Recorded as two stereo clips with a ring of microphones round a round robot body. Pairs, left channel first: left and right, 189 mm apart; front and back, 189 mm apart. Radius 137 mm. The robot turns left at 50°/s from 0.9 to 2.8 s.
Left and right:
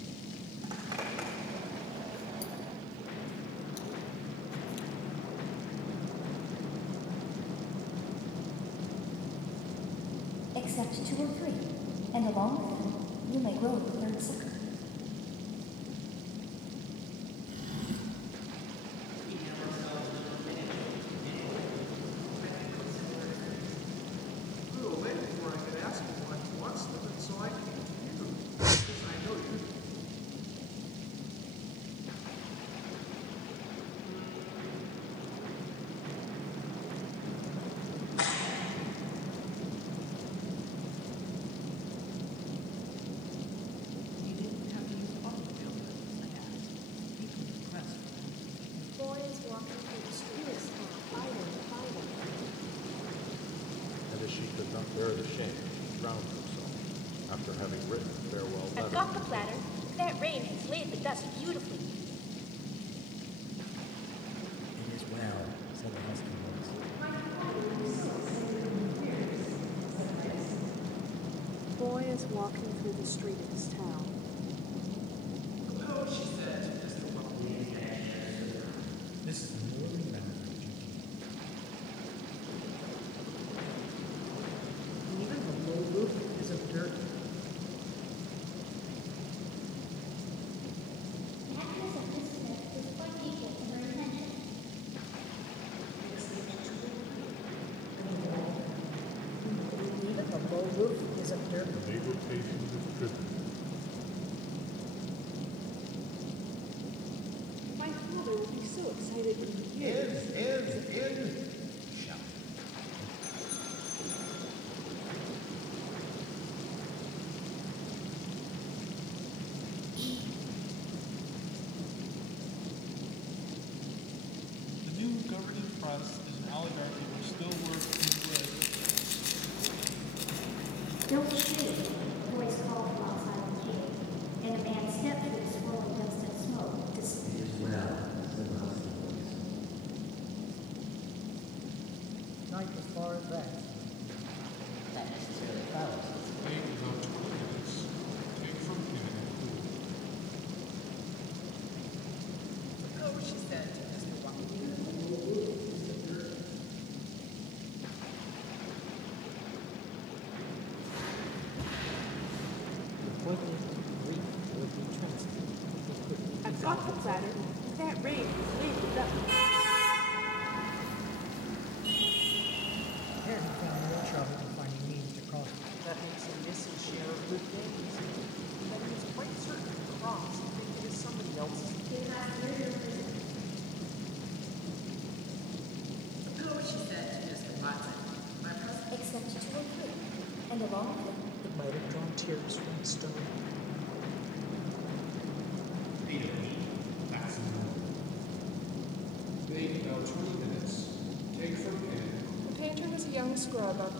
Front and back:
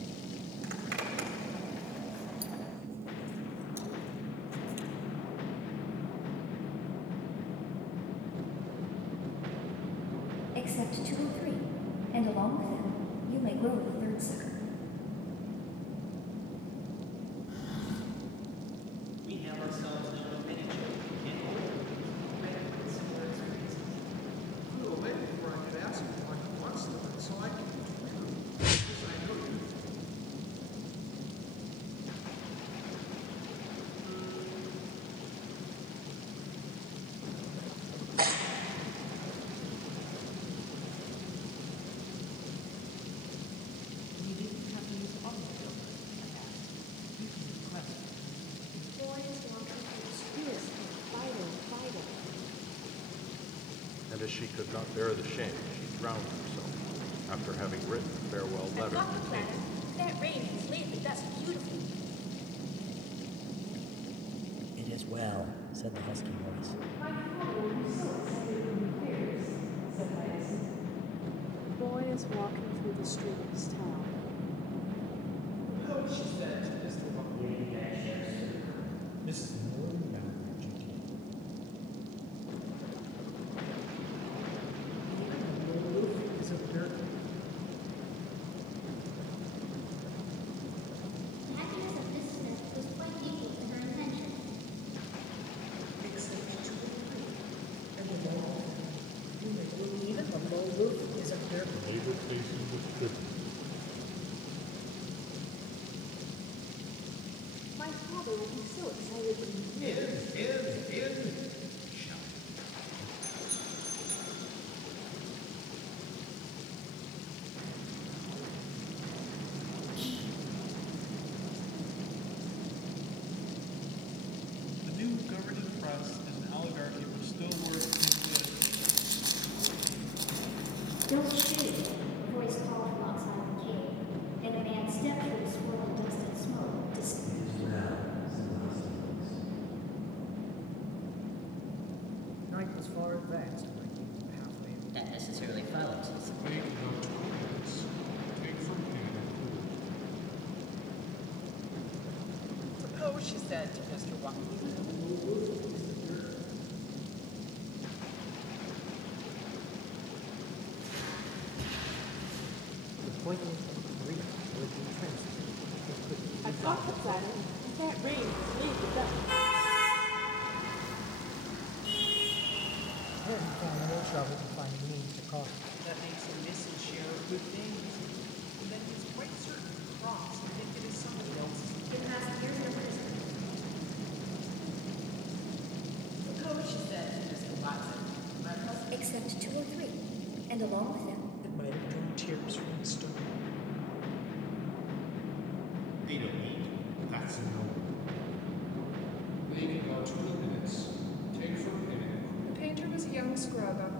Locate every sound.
0.6 s a zipper: 160° right, 2.5 m; by 4.8 s 105° left, 2.5 m
10.6 s a woman speaking: 25° left, 2.5 m
17.5 s a drawer: 45° right, 2.5 m
19.2 s a man speaking: 140° right, 7 m
24.5 s a man speaking: 15° left, 5.5 m
28.6 s a whoosh: 25° right, 1.1 m
34.1 s a piano: 160° left, 5 m
38.2 s tearing paper: 140° left, 3.5 m
44.2 s a woman speaking: 50° left, 4 m
49.0 s a woman speaking: 25° right, 2.5 m
50.4 s a woman speaking: 155° left, 1.1 m
54.1 s a man speaking: 80° left, 1.4 m
58.8 s a woman speaking: 5° left, 2 m
64.8 s a man speaking: 130° left, 1.7 m
67.0 s a woman speaking: 80° right, 3 m
71.8 s a woman speaking: 40° right, 0.9 m
75.7 s a woman speaking: 110° right, 5 m
77.3 s a man speaking: 120° right, 5 m
79.2 s a man speaking: 125° right, 2 m
85.1 s a woman speaking: 5° left, 4.5 m
91.5 s a woman speaking: 160° right, 2.5 m
96.0 s a woman speaking: 145° left, 5 m
100.0 s a woman speaking: 30° left, 2.5 m
101.7 s a man speaking: 160° left, 1.1 m
107.8 s a woman speaking: 75° right, 1.1 m
109.8 s a man speaking: 20° right, 2 m
113.2 s a bicycle bell: 140° left, 3.5 m
120.0 s whispering: 90° right, 1.0 m
124.8 s a man speaking: 35° left, 2.5 m
127.5 s crumpling: 110° left, 1.3 m
131.1 s a woman speaking: 30° left, 4.5 m
137.2 s a man speaking: 5° right, 6 m
142.5 s a man speaking: 165° right, 1.6 m
144.9 s a man speaking: 165° left, 2.5 m
146.4 s a man speaking: 35° left, 4 m
152.8 s a woman speaking: 95° left, 2.5 m
154.4 s a woman speaking: 50° left, 5 m
160.7 s scissors: 160° right, 10 m
163.1 s a man speaking: 110° right, 0.9 m
166.4 s a woman speaking: 155° right, 1.1 m
168.1 s a car horn: 55° right, 5.5 m
173.2 s a man speaking: 65° left, 1.7 m
175.8 s a woman speaking: 25° left, 1.8 m
181.9 s a woman speaking: 165° right, 6.5 m
186.2 s a woman speaking: 60° right, 4.5 m
188.9 s a woman speaking: 155° left, 2 m
191.4 s a woman speaking: 25° right, 1.9 m
196.1 s a man speaking: 145° right, 3 m
199.5 s a man speaking: 15° right, 9 m
202.5 s a woman speaking: 35° right, 1.9 m